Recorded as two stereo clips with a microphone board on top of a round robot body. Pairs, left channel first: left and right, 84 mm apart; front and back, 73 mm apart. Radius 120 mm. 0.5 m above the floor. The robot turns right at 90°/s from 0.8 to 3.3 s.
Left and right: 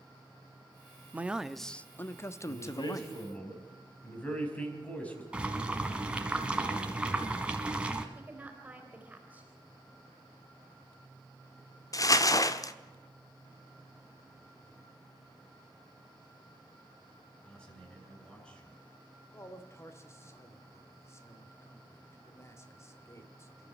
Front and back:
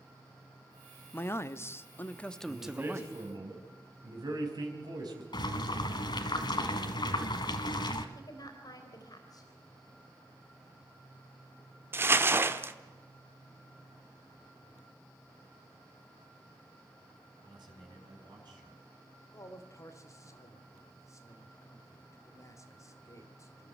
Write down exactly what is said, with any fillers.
My eyes, unaccustomed to the light. For a moment, and a very faint voice was I could not find the cat. Fascinated and watched her. All of Tarsus silent, silent contact, Damascus, gates.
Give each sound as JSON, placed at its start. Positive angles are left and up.
{"t": 1.1, "sound": "a man speaking", "azimuth_deg": -35, "distance_m": 1.0}
{"t": 2.5, "sound": "a man speaking", "azimuth_deg": 85, "distance_m": 4.5}
{"t": 5.3, "sound": "boiling", "azimuth_deg": -15, "distance_m": 1.6}
{"t": 8.2, "sound": "a woman speaking", "azimuth_deg": -20, "distance_m": 3.5}
{"t": 11.9, "sound": "crumpling", "azimuth_deg": 125, "distance_m": 1.3}
{"t": 17.4, "sound": "a man speaking", "azimuth_deg": 165, "distance_m": 6.5}
{"t": 19.3, "sound": "a man speaking", "azimuth_deg": 35, "distance_m": 2.5}